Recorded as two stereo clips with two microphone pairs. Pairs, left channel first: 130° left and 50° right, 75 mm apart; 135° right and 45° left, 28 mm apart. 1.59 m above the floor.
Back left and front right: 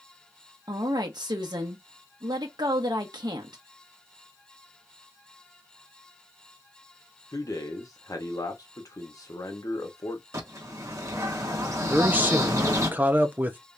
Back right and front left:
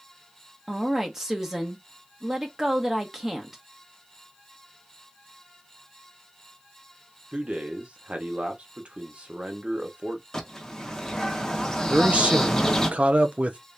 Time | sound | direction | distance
0.7 | a woman speaking | 30° right | 1.2 m
7.3 | a man speaking | 85° left | 1.0 m
10.3 | a bird | 65° right | 1.2 m
11.9 | a man speaking | 15° left | 0.8 m